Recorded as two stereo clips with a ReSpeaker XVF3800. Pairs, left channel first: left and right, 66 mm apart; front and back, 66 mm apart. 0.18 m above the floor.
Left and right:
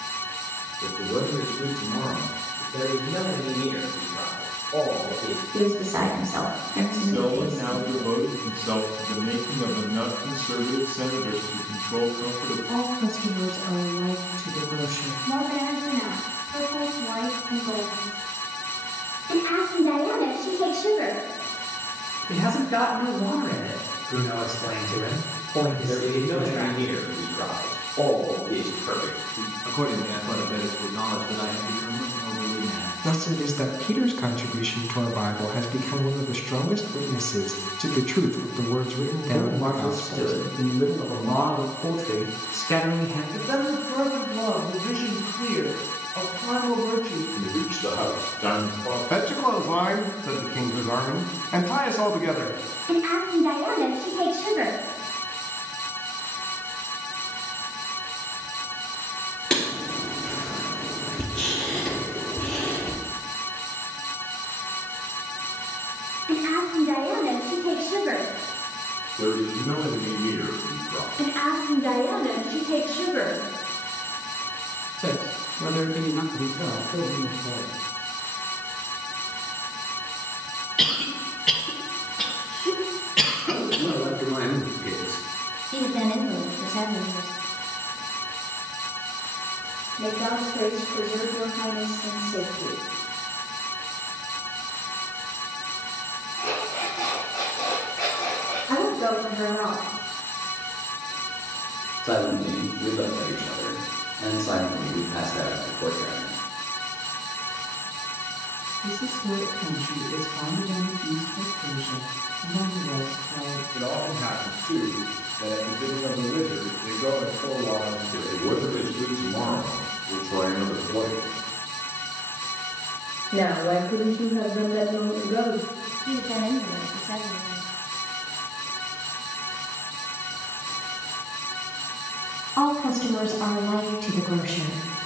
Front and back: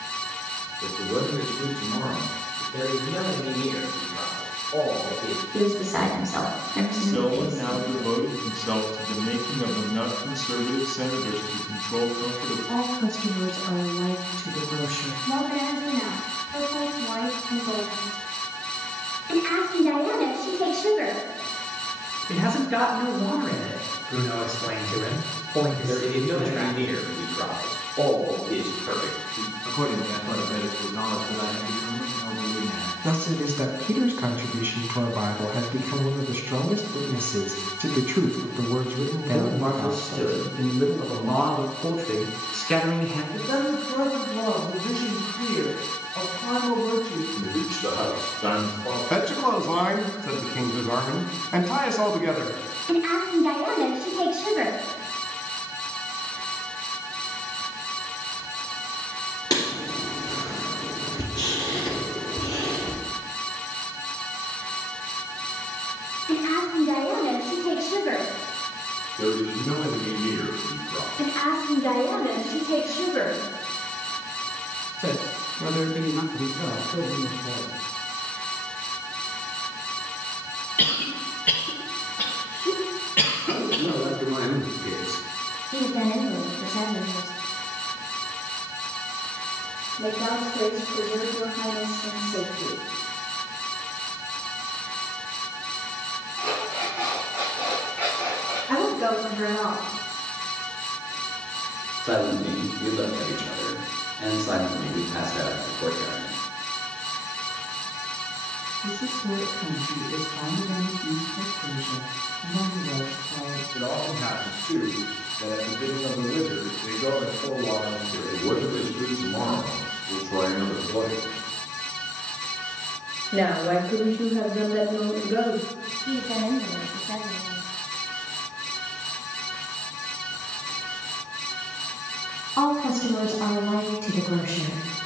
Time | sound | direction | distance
0.8 | a man speaking | 80° left | 3 m
2.7 | a man speaking | 80° left | 4.5 m
5.5 | a woman speaking | 90° right | 1.4 m
7.0 | a man speaking | 85° right | 1.1 m
12.7 | a woman speaking | 70° right | 1.7 m
15.2 | a woman speaking | 120° right | 1.8 m
19.3 | a woman speaking | 90° left | 2.5 m
22.3 | a man speaking | 85° left | 3 m
25.9 | a man speaking | 105° left | 2.5 m
29.6 | a man speaking | 20° left | 1.5 m
33.0 | a man speaking | 165° left | 1.1 m
39.3 | a man speaking | 85° left | 1.9 m
43.3 | a woman speaking | straight ahead | 3 m
47.4 | a man speaking | 30° left | 3.5 m
49.1 | a man speaking | 70° left | 1.1 m
52.9 | a woman speaking | 110° right | 1.1 m
59.5 | writing | 10° left | 3.5 m
66.3 | a woman speaking | 30° right | 2.5 m
69.2 | a man speaking | 60° left | 4.5 m
71.2 | a woman speaking | 30° left | 2.5 m
75.0 | a man speaking | 150° left | 1.3 m
76.3 | a man speaking | 50° left | 3.5 m
80.8 | a cough | 10° left | 1.4 m
83.5 | a man speaking | 160° left | 1.9 m
85.7 | a woman speaking | 5° left | 1.9 m
90.0 | a woman speaking | 50° left | 3.5 m
96.4 | an alarm clock | 65° left | 4.5 m
98.7 | a woman speaking | 75° left | 4 m
102.0 | a man speaking | 100° left | 3 m
108.8 | a woman speaking | 165° right | 1.1 m
113.7 | a man speaking | 30° right | 2 m
118.1 | a man speaking | 45° left | 4 m
123.3 | a woman speaking | 90° left | 3 m
126.1 | a woman speaking | 155° right | 1.1 m
132.6 | a woman speaking | 15° left | 1.2 m